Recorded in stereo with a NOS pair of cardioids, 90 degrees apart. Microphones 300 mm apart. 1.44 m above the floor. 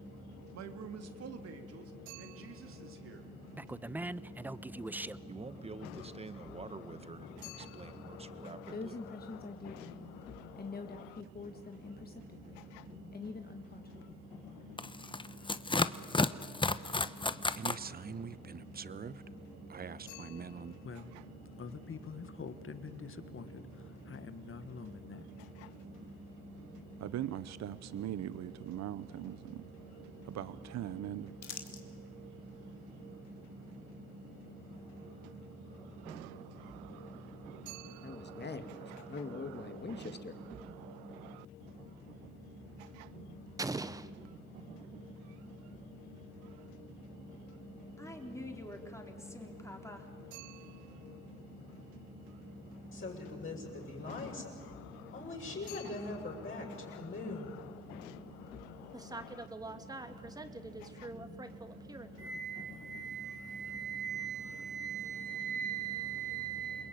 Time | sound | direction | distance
0.5 | a man speaking | 65° right | 2.0 m
3.5 | a man speaking | 5° right | 0.9 m
5.3 | a man speaking | 20° right | 1.8 m
8.7 | a woman speaking | 30° left | 1.6 m
14.8 | tearing paper | 15° left | 0.9 m
17.6 | a man speaking | 30° right | 1.0 m
20.8 | a man speaking | 45° left | 1.8 m
27.0 | a man speaking | 65° right | 0.8 m
31.4 | crumpling | 60° left | 2.5 m
38.0 | a man speaking | 35° left | 2.5 m
43.6 | an explosion | 10° right | 0.9 m
48.0 | a woman speaking | 10° left | 4 m
52.9 | a woman speaking | 40° left | 7 m
58.9 | a woman speaking | 15° right | 2.5 m
62.2 | a flute | 10° left | 4.5 m